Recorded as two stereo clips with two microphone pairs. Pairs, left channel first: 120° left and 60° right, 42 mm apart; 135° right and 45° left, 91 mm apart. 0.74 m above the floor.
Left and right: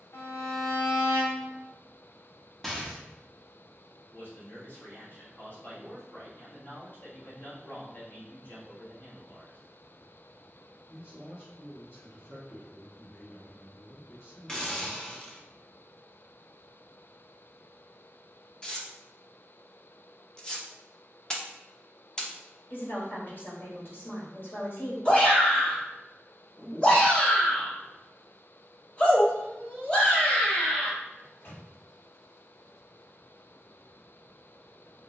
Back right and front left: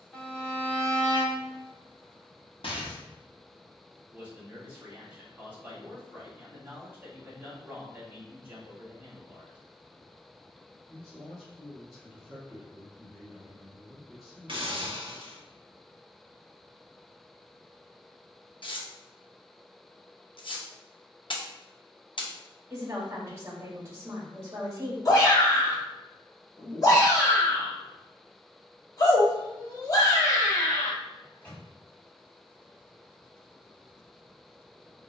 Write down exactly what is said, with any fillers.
Was the nervous reaction caused by your fright at the knowledge that you had done wrong that made you jump over the handlebars? These last words had affected her in a way I can only exaggerate to describe. Isabel found herself able to smile as well as he would.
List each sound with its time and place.
0.1 s a violin: 140° left, 1.0 m
2.6 s a rattle: 160° right, 0.8 m
4.1 s a man speaking: 110° left, 1.6 m
10.9 s a man speaking: 130° left, 1.7 m
14.5 s a hiss: 50° left, 0.8 m
18.6 s tearing paper: 170° right, 0.7 m
22.7 s a woman speaking: 100° left, 1.5 m
25.1 s a shout: 175° left, 1.5 m
31.2 s a microwave: 155° left, 1.8 m